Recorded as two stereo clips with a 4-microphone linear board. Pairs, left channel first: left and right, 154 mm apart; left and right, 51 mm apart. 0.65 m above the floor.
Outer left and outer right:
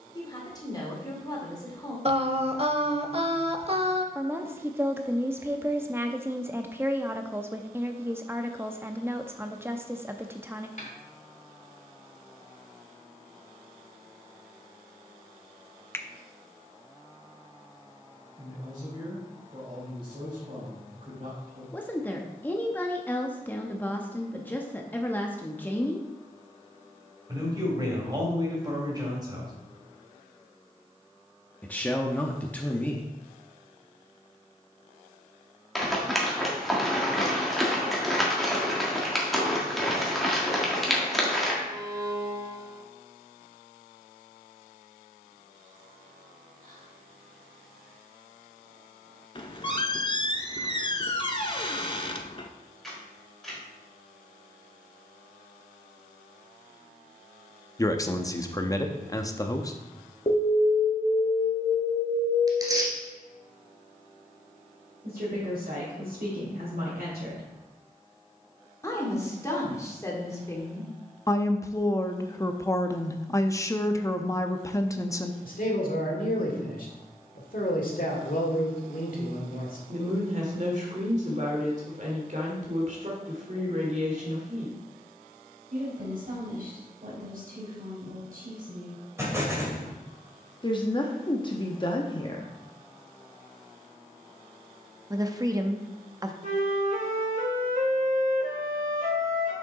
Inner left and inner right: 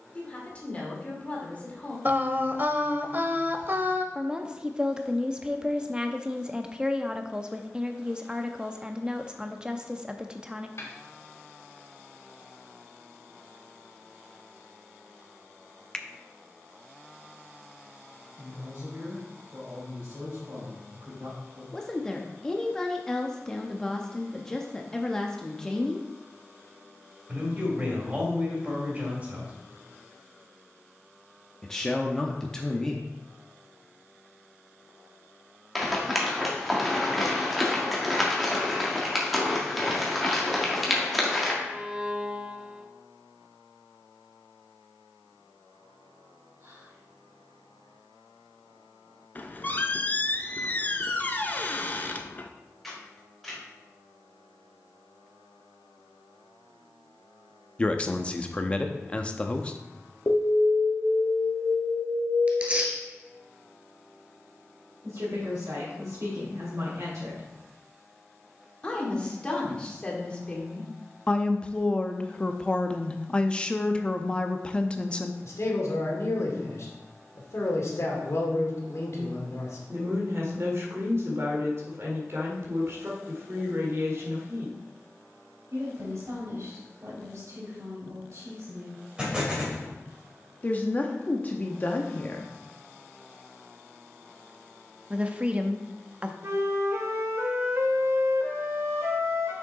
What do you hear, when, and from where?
0.1 s a woman speaking: 25° left (ahead or behind), 2 m
2.0 s singing: 40° right (ahead or behind), 0.6 m
4.2 s a woman speaking: 15° right (ahead or behind), 0.5 m
10.8 s a snare drum: 55° left (ahead or behind), 1.9 m
15.9 s a finger snap: 15° left (ahead or behind), 0.6 m
18.4 s a man speaking: 45° right (ahead or behind), 3.5 m
21.7 s a woman speaking: 10° left (ahead or behind), 0.6 m
27.3 s a man speaking: 25° right (ahead or behind), 3 m
31.6 s a man speaking: 10° left (ahead or behind), 0.6 m
35.8 s a rattle: centre (ahead or behind), 1.5 m
41.6 s a violin: 20° right (ahead or behind), 0.7 m
46.6 s whispering: 65° right (ahead or behind), 4 m
49.4 s a squeak: 35° left (ahead or behind), 0.7 m
52.8 s a camera shutter: centre (ahead or behind), 3.5 m
57.8 s a man speaking: 20° left (ahead or behind), 0.6 m
60.3 s an alarm: 35° left (ahead or behind), 1.5 m
62.5 s tearing paper: 25° right (ahead or behind), 1.6 m
65.0 s a woman speaking: 75° right (ahead or behind), 2.5 m
68.8 s a woman speaking: 20° left (ahead or behind), 1.9 m
71.3 s a woman speaking: 20° left (ahead or behind), 0.5 m
75.4 s a man speaking: 65° left (ahead or behind), 1.9 m
79.9 s a woman speaking: 55° right (ahead or behind), 1.7 m
85.7 s a woman speaking: 65° right (ahead or behind), 3.5 m
89.2 s an explosion: 20° right (ahead or behind), 2.5 m
90.6 s a woman speaking: 30° left (ahead or behind), 0.8 m
95.1 s a woman speaking: 25° right (ahead or behind), 0.6 m
96.4 s a flute: 60° right (ahead or behind), 1.7 m